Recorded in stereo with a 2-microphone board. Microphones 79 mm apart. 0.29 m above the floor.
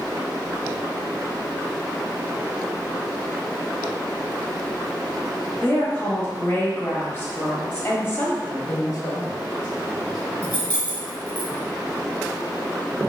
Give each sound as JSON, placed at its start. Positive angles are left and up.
{"t": 5.6, "sound": "a woman speaking", "side_deg": 30, "distance_m": 1.1}
{"t": 8.4, "sound": "a man speaking", "side_deg": 50, "distance_m": 1.4}
{"t": 10.4, "sound": "keys jangling", "side_deg": 20, "distance_m": 1.3}